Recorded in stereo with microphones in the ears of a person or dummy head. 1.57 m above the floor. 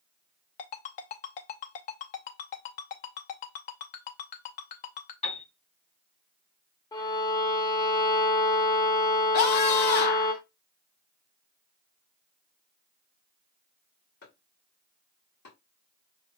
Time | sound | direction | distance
0.6 | a ringtone | 45° left (ahead or behind) | 0.7 m
5.2 | a piano | 35° left (ahead or behind) | 2.5 m
6.9 | a violin | 20° left (ahead or behind) | 0.6 m
9.3 | a scream | 60° left (ahead or behind) | 0.9 m
14.2 | chopping | 55° left (ahead or behind) | 2 m